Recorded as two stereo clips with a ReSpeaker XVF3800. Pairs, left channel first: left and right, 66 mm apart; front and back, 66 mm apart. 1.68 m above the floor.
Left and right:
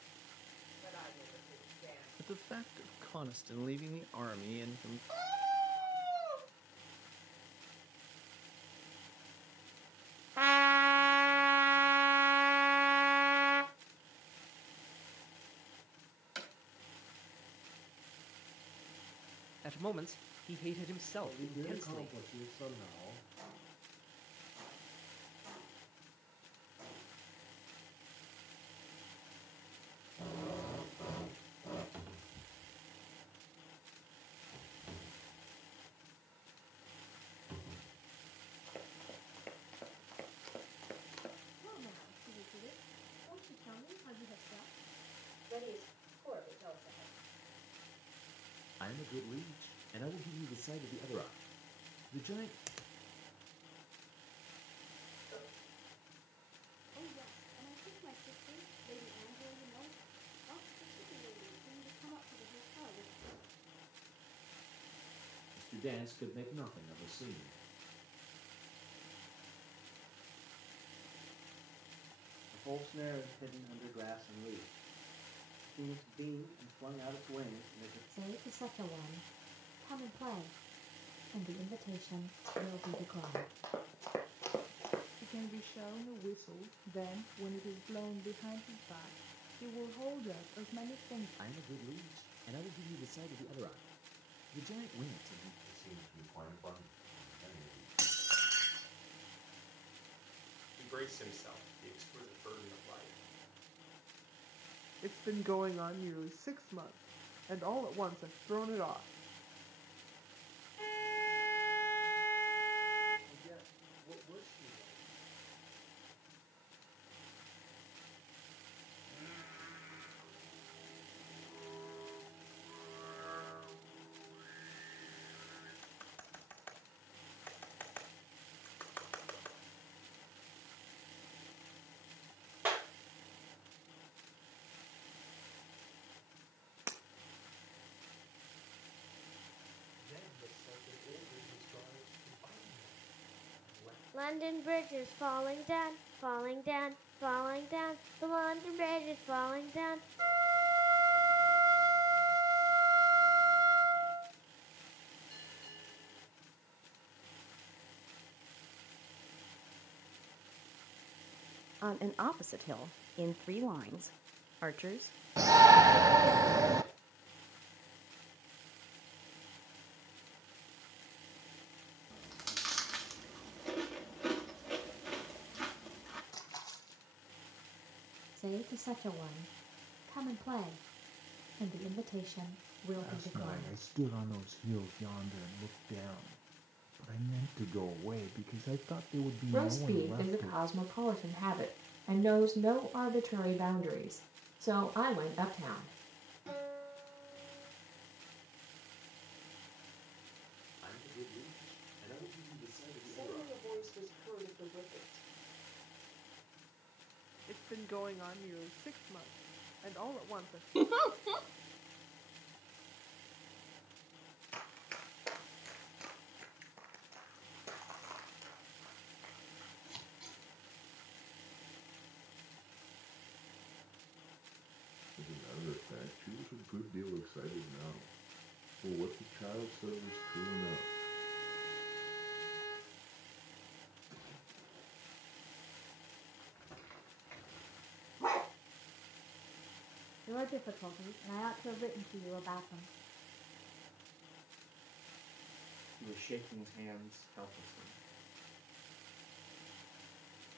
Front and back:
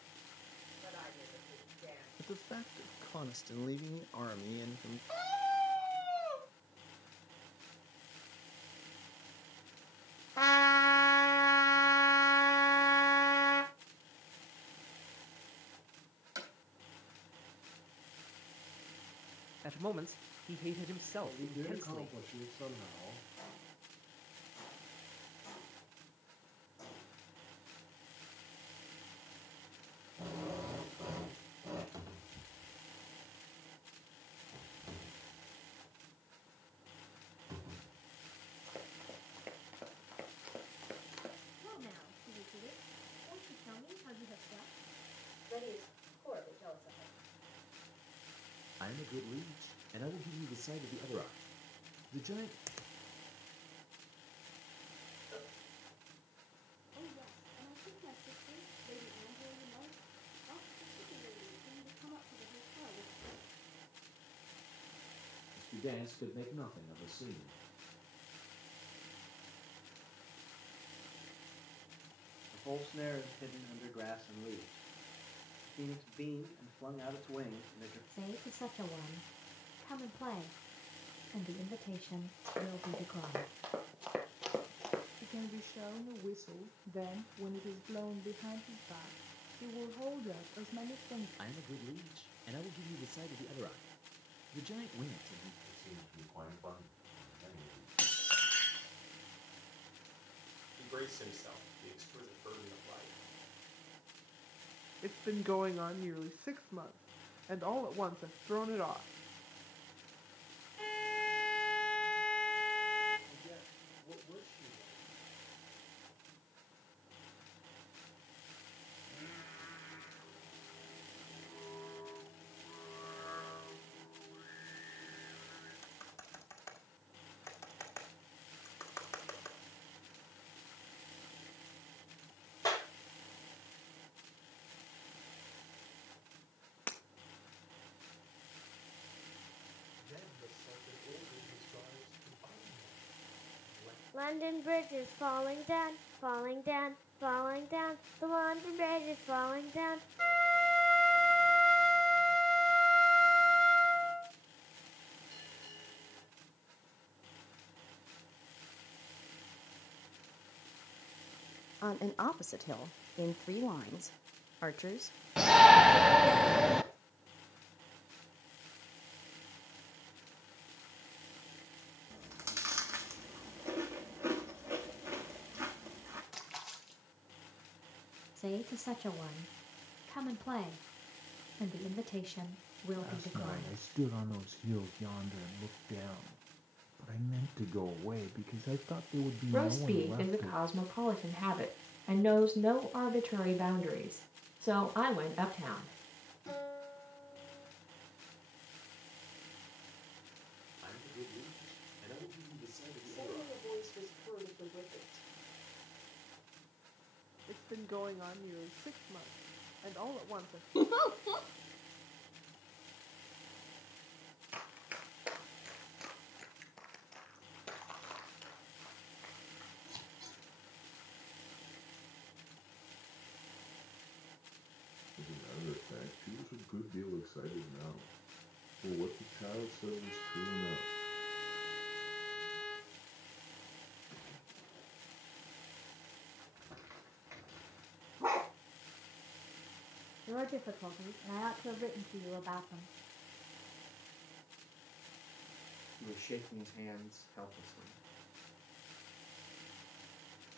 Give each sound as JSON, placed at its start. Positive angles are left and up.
{"t": 0.8, "sound": "a woman speaking", "azimuth_deg": 130, "distance_m": 6.5}
{"t": 2.2, "sound": "a man speaking", "azimuth_deg": -20, "distance_m": 0.6}
{"t": 5.1, "sound": "a scream", "azimuth_deg": -75, "distance_m": 4.5}
{"t": 10.4, "sound": "a trumpet", "azimuth_deg": -35, "distance_m": 1.1}
{"t": 16.4, "sound": "hammering", "azimuth_deg": 180, "distance_m": 3.0}
{"t": 19.6, "sound": "a man speaking", "azimuth_deg": 155, "distance_m": 0.6}
{"t": 21.2, "sound": "a man speaking", "azimuth_deg": 95, "distance_m": 2.0}
{"t": 23.4, "sound": "footsteps", "azimuth_deg": -55, "distance_m": 7.5}
{"t": 30.2, "sound": "a drill", "azimuth_deg": 140, "distance_m": 4.5}
{"t": 31.9, "sound": "a cupboard door", "azimuth_deg": -155, "distance_m": 2.0}
{"t": 38.6, "sound": "running footsteps", "azimuth_deg": 150, "distance_m": 2.5}
{"t": 41.6, "sound": "a woman speaking", "azimuth_deg": 110, "distance_m": 2.5}
{"t": 45.5, "sound": "a woman speaking", "azimuth_deg": -60, "distance_m": 8.0}
{"t": 48.8, "sound": "a man speaking", "azimuth_deg": 145, "distance_m": 1.3}
{"t": 52.7, "sound": "a finger snap", "azimuth_deg": -165, "distance_m": 0.8}
{"t": 55.3, "sound": "a cowbell", "azimuth_deg": 105, "distance_m": 2.5}
{"t": 57.0, "sound": "a woman speaking", "azimuth_deg": 180, "distance_m": 3.5}
{"t": 63.2, "sound": "knocking", "azimuth_deg": -85, "distance_m": 4.0}
{"t": 65.6, "sound": "a man speaking", "azimuth_deg": 0, "distance_m": 2.5}
{"t": 72.5, "sound": "a man speaking", "azimuth_deg": -80, "distance_m": 3.5}
{"t": 78.1, "sound": "a woman speaking", "azimuth_deg": -70, "distance_m": 1.6}
{"t": 82.5, "sound": "running footsteps", "azimuth_deg": 130, "distance_m": 4.5}
{"t": 85.2, "sound": "a woman speaking", "azimuth_deg": 145, "distance_m": 1.1}
{"t": 91.4, "sound": "a man speaking", "azimuth_deg": -105, "distance_m": 1.0}
{"t": 95.6, "sound": "a man speaking", "azimuth_deg": 130, "distance_m": 6.5}
{"t": 98.0, "sound": "dishes clattering", "azimuth_deg": -65, "distance_m": 1.6}
{"t": 100.8, "sound": "a man speaking", "azimuth_deg": 175, "distance_m": 5.5}
{"t": 105.0, "sound": "a woman speaking", "azimuth_deg": -115, "distance_m": 1.2}
{"t": 110.8, "sound": "a violin", "azimuth_deg": 70, "distance_m": 0.7}
{"t": 113.3, "sound": "a man speaking", "azimuth_deg": -55, "distance_m": 5.0}
{"t": 119.0, "sound": "singing", "azimuth_deg": -50, "distance_m": 8.5}
{"t": 125.8, "sound": "typing on a keyboard", "azimuth_deg": 35, "distance_m": 2.0}
{"t": 132.7, "sound": "a clap", "azimuth_deg": -30, "distance_m": 6.5}
{"t": 136.9, "sound": "breaking glass", "azimuth_deg": -55, "distance_m": 1.2}
{"t": 140.0, "sound": "a man speaking", "azimuth_deg": 170, "distance_m": 6.0}
{"t": 144.1, "sound": "singing", "azimuth_deg": -150, "distance_m": 0.7}
{"t": 150.2, "sound": "a flute", "azimuth_deg": -85, "distance_m": 0.5}
{"t": 155.3, "sound": "a bell", "azimuth_deg": 160, "distance_m": 6.5}
{"t": 161.8, "sound": "a woman speaking", "azimuth_deg": -35, "distance_m": 0.6}
{"t": 165.4, "sound": "a shout", "azimuth_deg": -100, "distance_m": 0.8}
{"t": 172.1, "sound": "chewing", "azimuth_deg": 180, "distance_m": 1.4}
{"t": 176.3, "sound": "a splash", "azimuth_deg": 95, "distance_m": 1.8}
{"t": 178.4, "sound": "a woman speaking", "azimuth_deg": -90, "distance_m": 2.0}
{"t": 183.0, "sound": "a man speaking", "azimuth_deg": -130, "distance_m": 0.8}
{"t": 189.5, "sound": "a woman speaking", "azimuth_deg": -110, "distance_m": 2.5}
{"t": 196.5, "sound": "a guitar", "azimuth_deg": -25, "distance_m": 5.5}
{"t": 200.8, "sound": "a man speaking", "azimuth_deg": 145, "distance_m": 5.0}
{"t": 203.0, "sound": "a woman speaking", "azimuth_deg": -35, "distance_m": 6.0}
{"t": 207.5, "sound": "a woman speaking", "azimuth_deg": 165, "distance_m": 0.8}
{"t": 210.8, "sound": "a giggle", "azimuth_deg": 0, "distance_m": 0.8}
{"t": 214.5, "sound": "running footsteps", "azimuth_deg": 140, "distance_m": 2.0}
{"t": 219.8, "sound": "scissors", "azimuth_deg": -170, "distance_m": 4.5}
{"t": 225.2, "sound": "a man speaking", "azimuth_deg": -25, "distance_m": 1.8}
{"t": 230.0, "sound": "a violin", "azimuth_deg": 75, "distance_m": 0.7}
{"t": 234.1, "sound": "a splash", "azimuth_deg": -65, "distance_m": 5.0}
{"t": 236.4, "sound": "crumpling", "azimuth_deg": 140, "distance_m": 4.0}
{"t": 238.2, "sound": "a dog barking", "azimuth_deg": 140, "distance_m": 6.0}
{"t": 240.3, "sound": "a woman speaking", "azimuth_deg": 135, "distance_m": 1.4}
{"t": 246.0, "sound": "a man speaking", "azimuth_deg": -40, "distance_m": 3.0}